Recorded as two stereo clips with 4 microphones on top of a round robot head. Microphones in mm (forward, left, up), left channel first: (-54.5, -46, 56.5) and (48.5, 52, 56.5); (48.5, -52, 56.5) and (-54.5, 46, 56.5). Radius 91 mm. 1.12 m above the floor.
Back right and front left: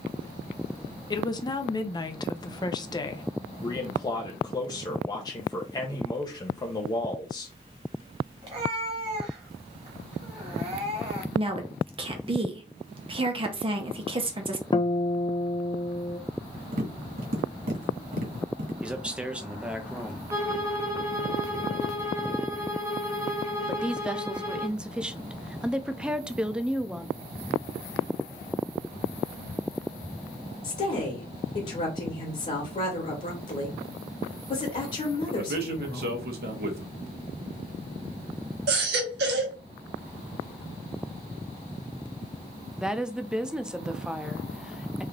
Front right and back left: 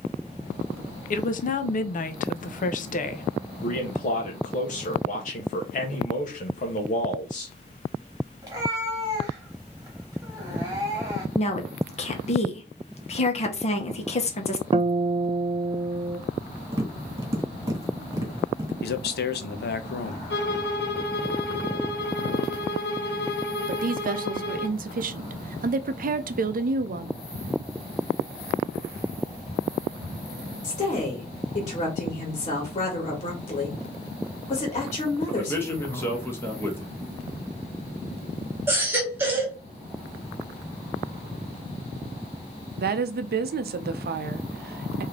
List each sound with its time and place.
1.1 s a woman speaking: 75° right, 0.6 m
3.6 s a man speaking: 75° right, 0.8 m
8.4 s a cat meowing: 80° left, 1.1 m
11.3 s a woman speaking: 5° right, 1.1 m
14.7 s a guitar: 175° left, 0.5 m
16.7 s tapping: 70° left, 1.8 m
18.8 s a man speaking: 40° right, 0.7 m
20.3 s a violin: 30° right, 0.9 m
23.7 s a woman speaking: 125° left, 0.5 m
30.6 s a woman speaking: 90° right, 1.5 m
35.3 s a man speaking: 30° left, 1.1 m
38.7 s a baby crying: 60° left, 1.0 m
42.8 s a woman speaking: 130° left, 0.5 m